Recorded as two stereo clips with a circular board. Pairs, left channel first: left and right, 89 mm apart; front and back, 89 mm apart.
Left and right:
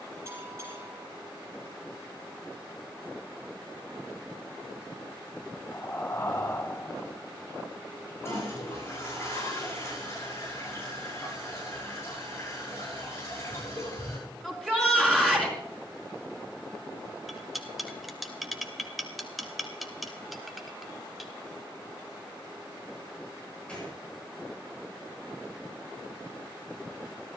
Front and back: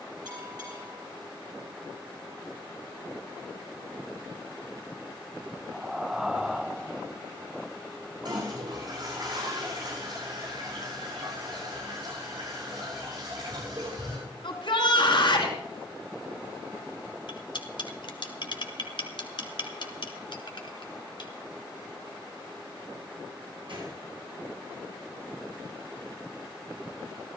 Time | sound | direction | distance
0.2 | a bell | 145° right | 4.5 m
5.7 | breathing | 100° left | 0.7 m
8.2 | a toilet flushing | 150° left | 9 m
14.4 | a shout | 5° left | 5 m
17.3 | cutlery clinking | straight ahead | 1.4 m
23.7 | a gunshot | 170° left | 9 m